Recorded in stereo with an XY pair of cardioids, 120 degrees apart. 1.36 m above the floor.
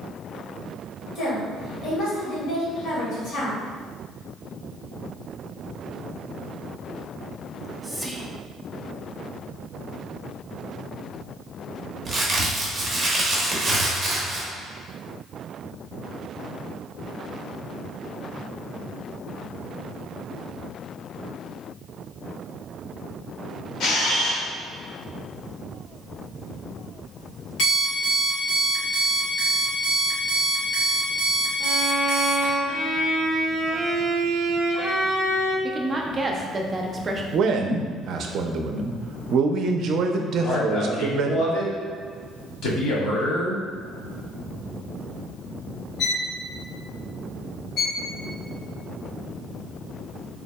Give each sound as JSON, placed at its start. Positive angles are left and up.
{"t": 1.1, "sound": "a woman speaking", "azimuth_deg": 50, "distance_m": 2.0}
{"t": 7.5, "sound": "whispering", "azimuth_deg": 5, "distance_m": 0.7}
{"t": 12.1, "sound": "a crack", "azimuth_deg": -20, "distance_m": 1.2}
{"t": 23.8, "sound": "a camera shutter", "azimuth_deg": 65, "distance_m": 1.1}
{"t": 27.6, "sound": "an alarm clock", "azimuth_deg": 70, "distance_m": 2.0}
{"t": 31.6, "sound": "a violin", "azimuth_deg": 5, "distance_m": 1.8}
{"t": 35.6, "sound": "a woman speaking", "azimuth_deg": -25, "distance_m": 0.6}
{"t": 37.3, "sound": "a man speaking", "azimuth_deg": -55, "distance_m": 0.5}
{"t": 40.4, "sound": "a man speaking", "azimuth_deg": 55, "distance_m": 1.6}
{"t": 46.0, "sound": "a violin", "azimuth_deg": 40, "distance_m": 1.4}
{"t": 47.8, "sound": "a violin", "azimuth_deg": 55, "distance_m": 0.6}